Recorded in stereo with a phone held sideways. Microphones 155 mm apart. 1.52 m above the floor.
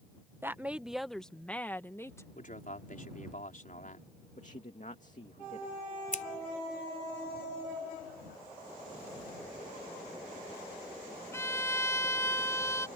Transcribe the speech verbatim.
That made the others mad, and they... T Woodrow thought they should be abolished and all that. But she did not see who did it.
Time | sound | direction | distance
0.4 | a woman speaking | 15° right (ahead or behind) | ?
2.4 | a man speaking | 60° left (ahead or behind) | ?
4.4 | a man speaking | 55° left (ahead or behind) | ?
6.1 | scissors | 55° left (ahead or behind) | ?
11.3 | a violin | 15° left (ahead or behind) | ?